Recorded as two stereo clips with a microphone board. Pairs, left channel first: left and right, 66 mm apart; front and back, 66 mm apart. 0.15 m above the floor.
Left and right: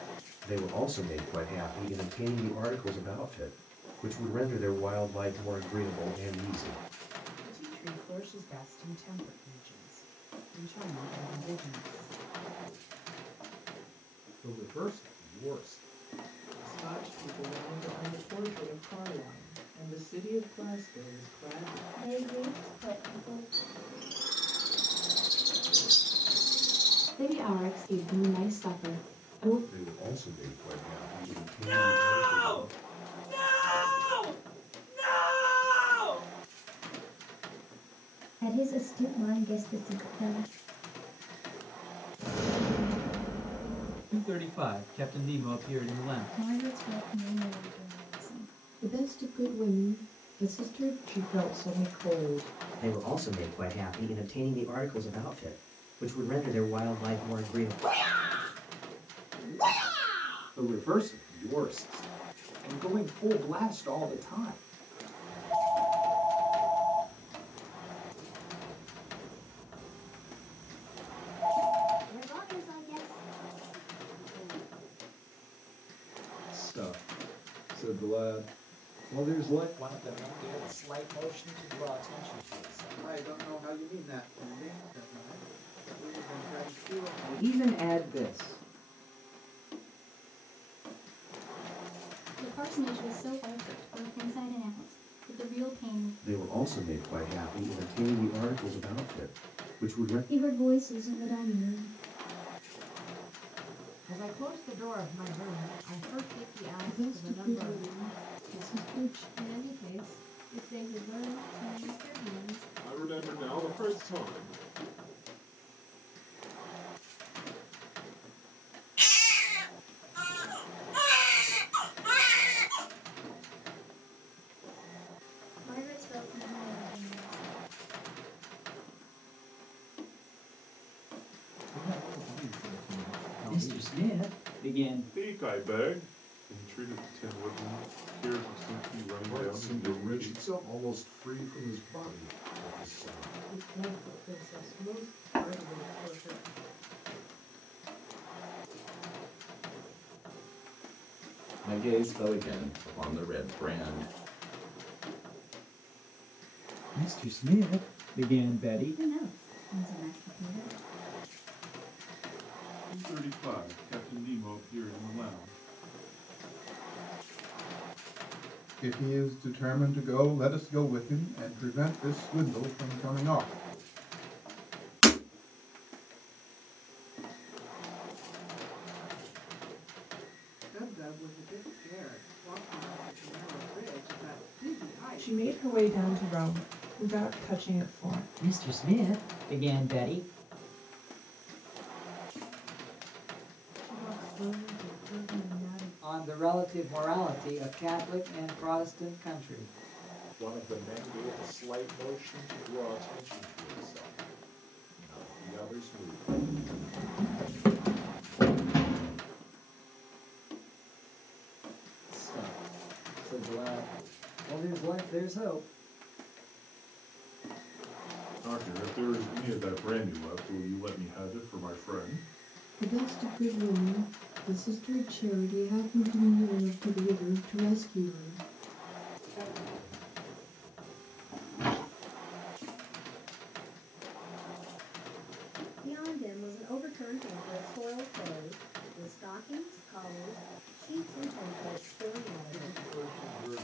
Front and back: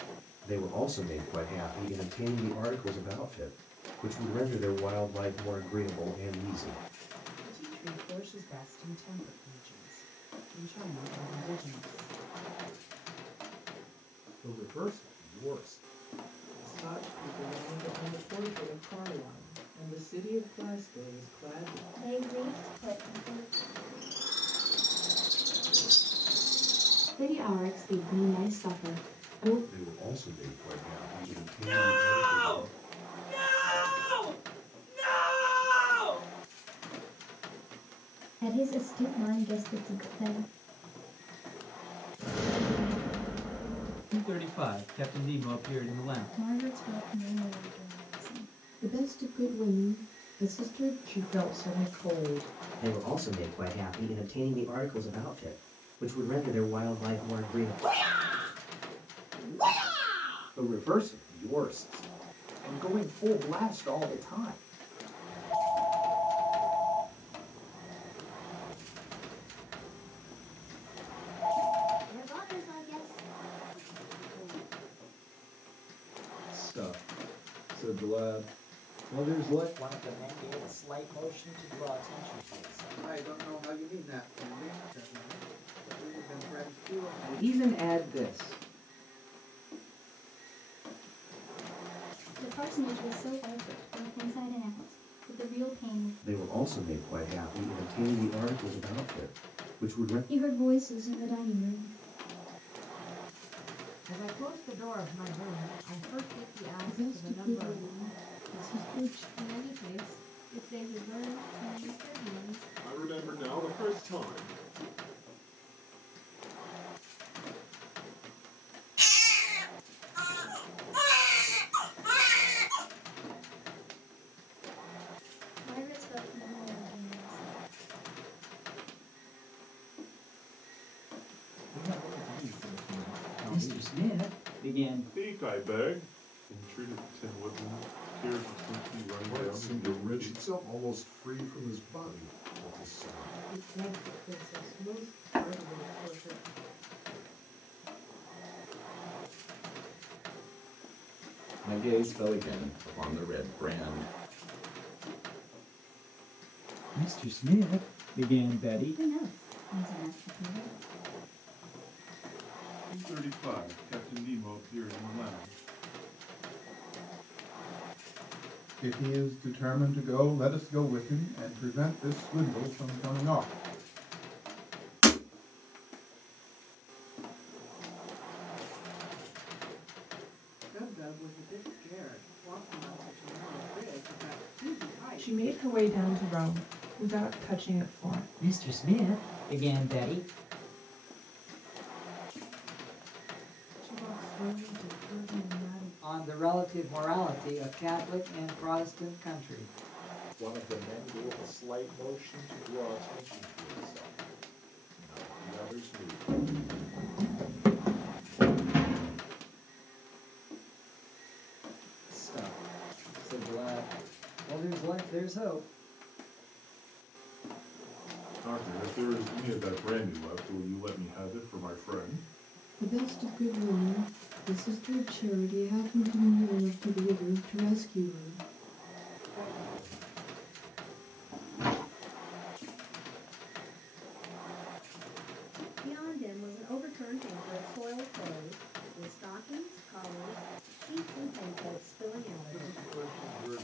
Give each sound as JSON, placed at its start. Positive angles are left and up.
{"t": 0.4, "sound": "a man speaking", "azimuth_deg": 30, "distance_m": 1.0}
{"t": 7.4, "sound": "a woman speaking", "azimuth_deg": 130, "distance_m": 2.0}
{"t": 14.4, "sound": "a man speaking", "azimuth_deg": 155, "distance_m": 2.0}
{"t": 16.6, "sound": "a woman speaking", "azimuth_deg": 165, "distance_m": 1.9}
{"t": 21.9, "sound": "a woman speaking", "azimuth_deg": 60, "distance_m": 1.1}
{"t": 23.5, "sound": "a bird", "azimuth_deg": 155, "distance_m": 1.8}
{"t": 27.2, "sound": "a woman speaking", "azimuth_deg": -160, "distance_m": 1.5}
{"t": 29.7, "sound": "a man speaking", "azimuth_deg": 90, "distance_m": 1.9}
{"t": 31.7, "sound": "a scream", "azimuth_deg": 90, "distance_m": 1.4}
{"t": 38.4, "sound": "a woman speaking", "azimuth_deg": 90, "distance_m": 2.0}
{"t": 42.2, "sound": "a whoosh", "azimuth_deg": 85, "distance_m": 2.0}
{"t": 44.1, "sound": "a man speaking", "azimuth_deg": -55, "distance_m": 1.3}
{"t": 46.4, "sound": "a woman speaking", "azimuth_deg": 80, "distance_m": 1.5}
{"t": 48.8, "sound": "a woman speaking", "azimuth_deg": -150, "distance_m": 1.5}
{"t": 51.1, "sound": "a woman speaking", "azimuth_deg": 100, "distance_m": 1.4}
{"t": 52.8, "sound": "a man speaking", "azimuth_deg": 175, "distance_m": 1.8}
{"t": 57.8, "sound": "a shout", "azimuth_deg": 135, "distance_m": 1.2}
{"t": 60.6, "sound": "a man speaking", "azimuth_deg": -150, "distance_m": 1.1}
{"t": 65.3, "sound": "a phone ringing", "azimuth_deg": -85, "distance_m": 0.8}
{"t": 72.1, "sound": "a woman speaking", "azimuth_deg": 70, "distance_m": 1.4}
{"t": 76.5, "sound": "a man speaking", "azimuth_deg": 140, "distance_m": 1.5}
{"t": 79.8, "sound": "a man speaking", "azimuth_deg": 10, "distance_m": 1.1}
{"t": 83.0, "sound": "a man speaking", "azimuth_deg": -135, "distance_m": 1.2}
{"t": 87.2, "sound": "a man speaking", "azimuth_deg": 80, "distance_m": 1.3}
{"t": 92.4, "sound": "a woman speaking", "azimuth_deg": -25, "distance_m": 1.6}
{"t": 96.2, "sound": "a man speaking", "azimuth_deg": -155, "distance_m": 1.1}
{"t": 100.3, "sound": "a woman speaking", "azimuth_deg": 100, "distance_m": 1.2}
{"t": 104.1, "sound": "a woman speaking", "azimuth_deg": -20, "distance_m": 1.5}
{"t": 106.9, "sound": "a woman speaking", "azimuth_deg": -140, "distance_m": 1.1}
{"t": 109.4, "sound": "a woman speaking", "azimuth_deg": 100, "distance_m": 2.0}
{"t": 112.8, "sound": "a man speaking", "azimuth_deg": 75, "distance_m": 1.5}
{"t": 119.0, "sound": "a baby crying", "azimuth_deg": 145, "distance_m": 1.2}
{"t": 125.6, "sound": "a woman speaking", "azimuth_deg": 155, "distance_m": 1.9}
{"t": 131.7, "sound": "a man speaking", "azimuth_deg": 150, "distance_m": 2.5}
{"t": 133.5, "sound": "a man speaking", "azimuth_deg": -170, "distance_m": 1.4}
{"t": 135.2, "sound": "a man speaking", "azimuth_deg": 165, "distance_m": 1.5}
{"t": 139.3, "sound": "a man speaking", "azimuth_deg": -140, "distance_m": 1.3}
{"t": 143.5, "sound": "a woman speaking", "azimuth_deg": 170, "distance_m": 1.5}
{"t": 145.3, "sound": "tapping", "azimuth_deg": 135, "distance_m": 1.3}
{"t": 151.6, "sound": "a man speaking", "azimuth_deg": -155, "distance_m": 1.4}
{"t": 156.9, "sound": "a man speaking", "azimuth_deg": -65, "distance_m": 1.2}
{"t": 159.0, "sound": "a woman speaking", "azimuth_deg": -80, "distance_m": 1.4}
{"t": 162.9, "sound": "a man speaking", "azimuth_deg": -130, "distance_m": 1.0}
{"t": 168.8, "sound": "a man speaking", "azimuth_deg": 130, "distance_m": 2.0}
{"t": 175.0, "sound": "breaking glass", "azimuth_deg": -165, "distance_m": 1.0}
{"t": 180.7, "sound": "a woman speaking", "azimuth_deg": 165, "distance_m": 2.0}
{"t": 185.2, "sound": "a woman speaking", "azimuth_deg": 115, "distance_m": 2.0}
{"t": 188.4, "sound": "a man speaking", "azimuth_deg": -50, "distance_m": 1.1}
{"t": 193.8, "sound": "a woman speaking", "azimuth_deg": -130, "distance_m": 1.8}
{"t": 196.0, "sound": "a man speaking", "azimuth_deg": -35, "distance_m": 1.1}
{"t": 200.4, "sound": "a man speaking", "azimuth_deg": 165, "distance_m": 1.3}
{"t": 206.3, "sound": "running footsteps", "azimuth_deg": -135, "distance_m": 0.6}
{"t": 212.1, "sound": "a man speaking", "azimuth_deg": 100, "distance_m": 1.3}
{"t": 218.4, "sound": "a man speaking", "azimuth_deg": 170, "distance_m": 1.3}
{"t": 222.8, "sound": "a woman speaking", "azimuth_deg": 75, "distance_m": 1.6}
{"t": 229.4, "sound": "a drawer", "azimuth_deg": 150, "distance_m": 1.9}
{"t": 235.8, "sound": "a woman speaking", "azimuth_deg": 115, "distance_m": 1.9}
{"t": 242.5, "sound": "a man speaking", "azimuth_deg": 65, "distance_m": 1.3}